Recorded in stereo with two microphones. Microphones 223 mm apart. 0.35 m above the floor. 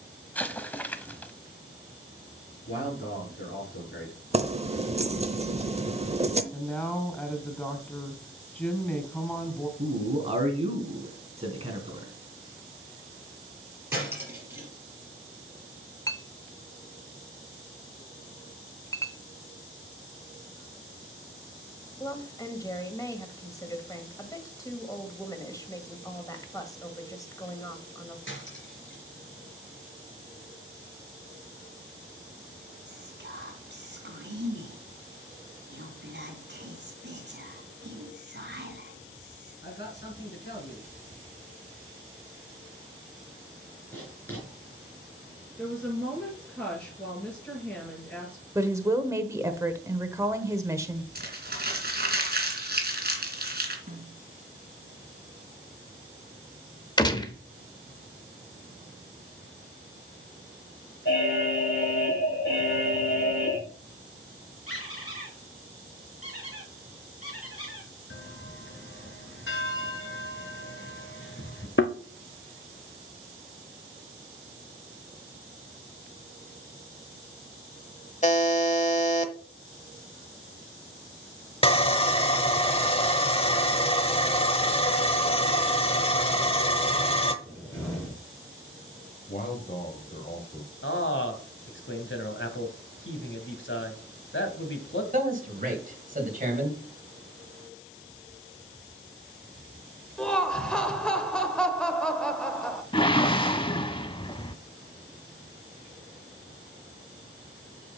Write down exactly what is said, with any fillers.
Wild dogs are also great. And now, added the doctor, Jim may come on board. Who are you? Said the caterpillar. Fluff and Jerry may have considered Frank a bit too old womanish, making all that fuss over just going off on a... Stop screaming. Your blood tastes bitter in silence. I've got something to tell you. There was a moment's hush while Mister Hammond asked... But his will made the effort in recalling his mission. Wild dogs are also... Ah, exclaimed General Apple, heaving a deep sigh. That would be pl- Just right, said the chairman.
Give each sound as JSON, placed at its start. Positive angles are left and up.
{"t": 0.3, "sound": "an explosion", "side_deg": 5, "distance_m": 0.8}
{"t": 2.7, "sound": "a man speaking", "side_deg": 50, "distance_m": 5.0}
{"t": 4.3, "sound": "keys jangling", "side_deg": -30, "distance_m": 0.8}
{"t": 6.5, "sound": "a man speaking", "side_deg": 5, "distance_m": 2.5}
{"t": 9.8, "sound": "a man speaking", "side_deg": -25, "distance_m": 3.0}
{"t": 13.9, "sound": "cutlery clinking", "side_deg": -10, "distance_m": 4.0}
{"t": 16.1, "sound": "a clink", "side_deg": 15, "distance_m": 0.8}
{"t": 22.0, "sound": "a woman speaking", "side_deg": 15, "distance_m": 2.0}
{"t": 28.3, "sound": "cutlery clinking", "side_deg": 60, "distance_m": 3.0}
{"t": 32.9, "sound": "whispering", "side_deg": -50, "distance_m": 3.0}
{"t": 39.6, "sound": "a man speaking", "side_deg": 50, "distance_m": 4.5}
{"t": 43.9, "sound": "writing", "side_deg": 10, "distance_m": 5.0}
{"t": 45.6, "sound": "a woman speaking", "side_deg": 5, "distance_m": 6.0}
{"t": 48.5, "sound": "a woman speaking", "side_deg": -15, "distance_m": 1.0}
{"t": 51.1, "sound": "crumpling", "side_deg": -45, "distance_m": 2.5}
{"t": 53.9, "sound": "a snare drum", "side_deg": -30, "distance_m": 4.5}
{"t": 57.0, "sound": "a gunshot", "side_deg": 20, "distance_m": 1.1}
{"t": 61.0, "sound": "an alarm", "side_deg": 55, "distance_m": 4.5}
{"t": 64.7, "sound": "a squeak", "side_deg": 65, "distance_m": 5.5}
{"t": 68.1, "sound": "a bell", "side_deg": 65, "distance_m": 2.0}
{"t": 71.8, "sound": "a thud", "side_deg": 60, "distance_m": 1.5}
{"t": 78.2, "sound": "a buzzer", "side_deg": 35, "distance_m": 1.1}
{"t": 81.6, "sound": "sawing", "side_deg": 25, "distance_m": 0.9}
{"t": 87.5, "sound": "a cupboard door", "side_deg": 10, "distance_m": 6.5}
{"t": 89.3, "sound": "a man speaking", "side_deg": 40, "distance_m": 1.6}
{"t": 90.8, "sound": "a man speaking", "side_deg": 60, "distance_m": 2.0}
{"t": 95.1, "sound": "a man speaking", "side_deg": -35, "distance_m": 2.5}
{"t": 100.2, "sound": "laughter", "side_deg": 5, "distance_m": 1.3}
{"t": 102.9, "sound": "a whoosh", "side_deg": 25, "distance_m": 0.5}